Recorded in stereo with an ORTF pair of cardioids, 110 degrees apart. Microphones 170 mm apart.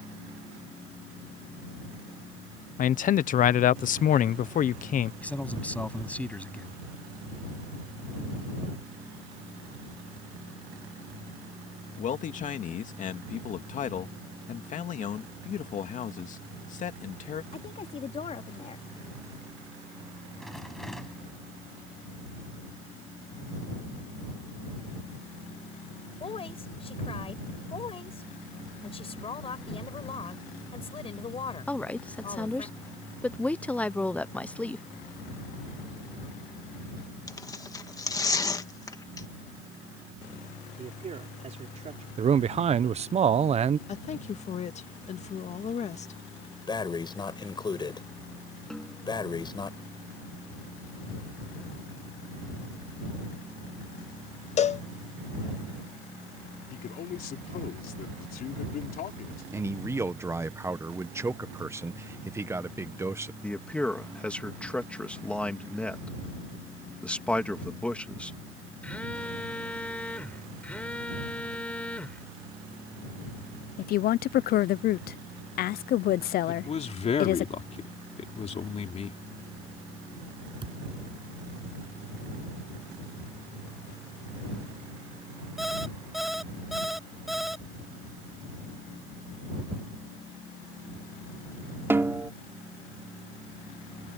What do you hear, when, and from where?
2.8 s a man speaking: 50° left
5.2 s a man speaking: 10° left
12.0 s a man speaking: 50° left
17.5 s a woman speaking: 40° left
20.4 s a rattle: straight ahead
26.2 s a woman speaking: 35° left
31.7 s a woman speaking: 10° left
37.3 s tearing paper: 20° left
40.8 s a man speaking: 40° right
42.2 s a man speaking: 40° right
43.9 s a woman speaking: 45° left
46.7 s breathing: 25° left
48.7 s a snare drum: 5° left
54.6 s a cowbell: 45° left
56.7 s a man speaking: 65° left
59.5 s a man speaking: 15° right
63.4 s a man speaking: 5° left
68.8 s a phone buzzing: 10° left
73.8 s a woman speaking: 65° left
76.5 s a man speaking: 40° left
80.6 s a thud: 30° right
85.6 s an alarm clock: straight ahead
91.9 s a snare drum: 15° right